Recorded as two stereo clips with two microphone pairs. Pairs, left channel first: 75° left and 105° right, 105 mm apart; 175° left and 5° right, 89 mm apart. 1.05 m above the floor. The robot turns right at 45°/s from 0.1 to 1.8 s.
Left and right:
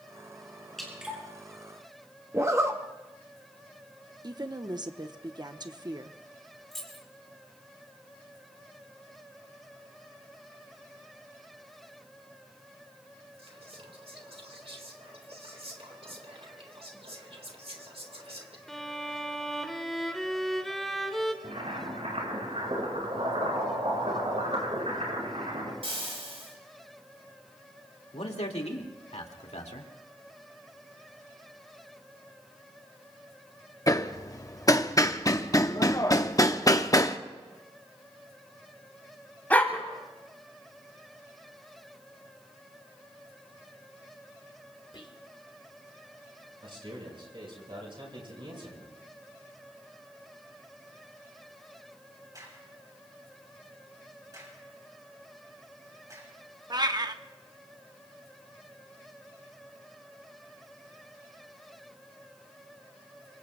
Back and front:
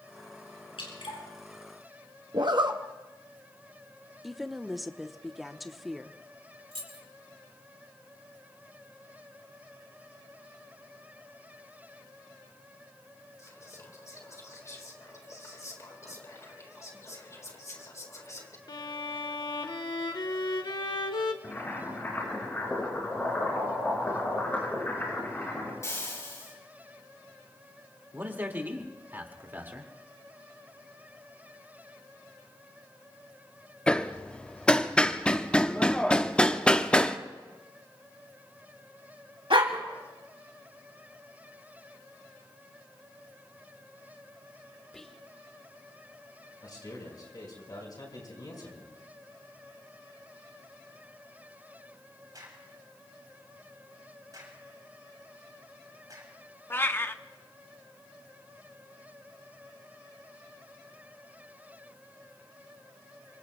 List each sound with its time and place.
0.8 s dripping: 160° left, 5.5 m; by 1.2 s straight behind, 5.5 m
2.3 s a zipper: 40° right, 1.0 m
4.2 s a woman speaking: 95° right, 0.8 m
6.7 s keys jangling: 15° right, 3.5 m
13.4 s whispering: 130° right, 3.5 m
18.7 s a violin: 160° left, 1.1 m
21.4 s boiling: 120° right, 6 m
25.8 s frying: 130° right, 5.5 m
28.1 s a man speaking: 60° left, 2 m
33.9 s hammering: 105° left, 0.6 m
39.5 s a dog barking: straight ahead, 2.5 m
44.9 s whispering: 90° left, 1.1 m
46.6 s a man speaking: 145° right, 5 m
52.3 s a crack: 50° right, 7 m
56.7 s a cat meowing: 130° right, 0.6 m